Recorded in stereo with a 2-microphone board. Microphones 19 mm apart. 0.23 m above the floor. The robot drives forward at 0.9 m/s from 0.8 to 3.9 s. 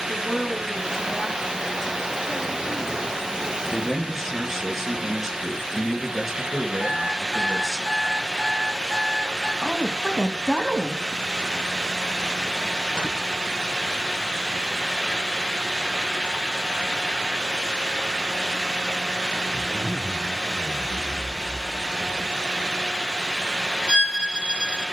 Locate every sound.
0.1 s a woman speaking: 15° left (ahead or behind), 3.5 m; by 4.2 s 10° left (ahead or behind), 6 m
3.7 s a man speaking: 10° right (ahead or behind), 3 m
6.8 s an alarm clock: 5° left (ahead or behind), 6.5 m
9.6 s a woman speaking: 10° left (ahead or behind), 1.5 m
13.0 s snoring: 30° right (ahead or behind), 4 m
19.5 s a zipper: 60° right (ahead or behind), 1.6 m
23.9 s a violin: 60° left (ahead or behind), 0.7 m